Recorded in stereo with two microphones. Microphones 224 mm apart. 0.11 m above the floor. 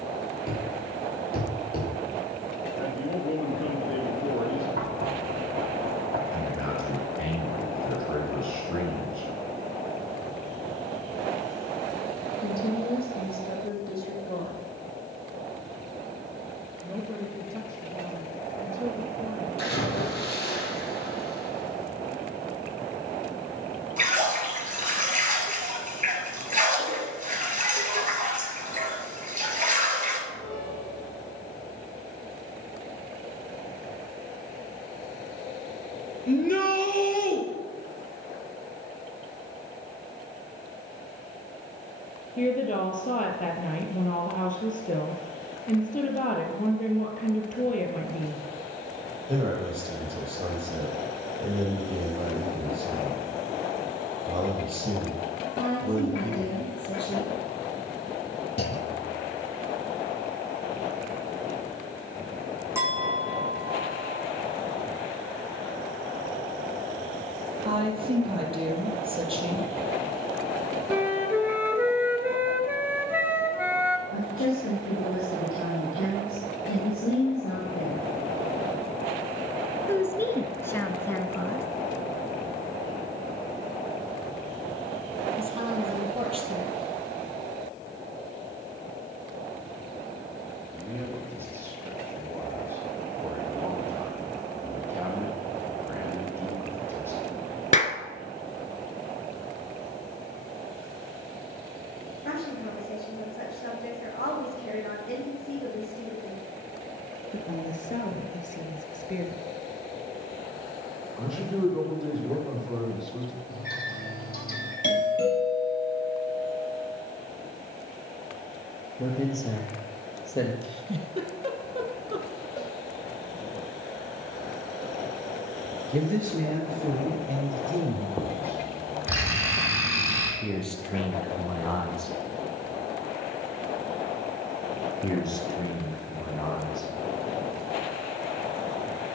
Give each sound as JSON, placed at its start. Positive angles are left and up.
{"t": 0.5, "sound": "a thud", "side_deg": 40, "distance_m": 5.0}
{"t": 2.8, "sound": "a man speaking", "side_deg": 70, "distance_m": 4.0}
{"t": 4.8, "sound": "knocking", "side_deg": -45, "distance_m": 3.0}
{"t": 6.3, "sound": "a man speaking", "side_deg": 65, "distance_m": 4.5}
{"t": 12.4, "sound": "a woman speaking", "side_deg": 45, "distance_m": 4.0}
{"t": 16.8, "sound": "a woman speaking", "side_deg": -10, "distance_m": 2.0}
{"t": 19.6, "sound": "a splash", "side_deg": 50, "distance_m": 3.0}
{"t": 24.0, "sound": "a splash", "side_deg": -35, "distance_m": 2.0}
{"t": 30.3, "sound": "a piano", "side_deg": 70, "distance_m": 7.0}
{"t": 36.3, "sound": "a shout", "side_deg": 40, "distance_m": 2.5}
{"t": 42.4, "sound": "a woman speaking", "side_deg": 35, "distance_m": 2.5}
{"t": 49.3, "sound": "a man speaking", "side_deg": -25, "distance_m": 4.0}
{"t": 55.6, "sound": "a woman speaking", "side_deg": 55, "distance_m": 3.0}
{"t": 58.6, "sound": "a clunk", "side_deg": 55, "distance_m": 0.8}
{"t": 62.8, "sound": "a clink", "side_deg": -10, "distance_m": 3.5}
{"t": 67.6, "sound": "a woman speaking", "side_deg": -25, "distance_m": 3.5}
{"t": 70.9, "sound": "a flute", "side_deg": -10, "distance_m": 1.2}
{"t": 74.1, "sound": "a woman speaking", "side_deg": 70, "distance_m": 4.0}
{"t": 79.9, "sound": "a woman speaking", "side_deg": 10, "distance_m": 1.1}
{"t": 85.4, "sound": "a woman speaking", "side_deg": -25, "distance_m": 3.0}
{"t": 90.7, "sound": "a man speaking", "side_deg": -10, "distance_m": 4.5}
{"t": 97.7, "sound": "a clap", "side_deg": 35, "distance_m": 1.1}
{"t": 102.2, "sound": "a woman speaking", "side_deg": 45, "distance_m": 5.5}
{"t": 107.3, "sound": "a woman speaking", "side_deg": 35, "distance_m": 1.7}
{"t": 111.2, "sound": "a man speaking", "side_deg": -5, "distance_m": 4.5}
{"t": 113.5, "sound": "a microwave", "side_deg": 40, "distance_m": 3.0}
{"t": 114.8, "sound": "a doorbell", "side_deg": 50, "distance_m": 4.5}
{"t": 119.0, "sound": "a man speaking", "side_deg": 15, "distance_m": 3.0}
{"t": 120.6, "sound": "a giggle", "side_deg": -25, "distance_m": 1.4}
{"t": 122.6, "sound": "a cowbell", "side_deg": 20, "distance_m": 2.0}
{"t": 125.9, "sound": "a man speaking", "side_deg": -40, "distance_m": 2.5}
{"t": 128.2, "sound": "writing", "side_deg": -10, "distance_m": 2.5}
{"t": 130.4, "sound": "a man speaking", "side_deg": 5, "distance_m": 2.5}
{"t": 135.0, "sound": "a man speaking", "side_deg": 20, "distance_m": 2.0}